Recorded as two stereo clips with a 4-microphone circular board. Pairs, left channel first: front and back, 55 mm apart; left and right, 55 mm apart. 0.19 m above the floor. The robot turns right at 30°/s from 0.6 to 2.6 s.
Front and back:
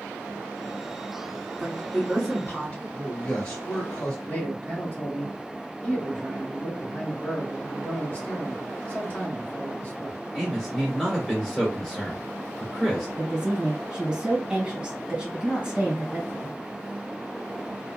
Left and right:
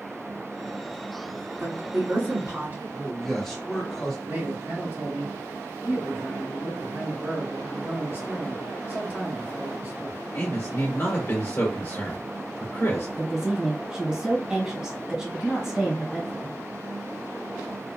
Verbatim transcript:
He listened, Pop. Well, yes, we're customers. Maybe Pennell told me he had returned to look behind the road and going to steering sometime before it was struck. Amos need not have been so concerned. For Chris. But this evening, she was so anxious that she could not stay in her bedroom.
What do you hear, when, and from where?
1.6 s a woman speaking: 85° right, 1.8 m; by 2.8 s 55° right, 1.8 m
2.9 s a man speaking: 15° left, 1.0 m
4.2 s a man speaking: 55° right, 2 m
10.3 s a man speaking: 75° left, 1.3 m
13.2 s a woman speaking: 140° right, 1.5 m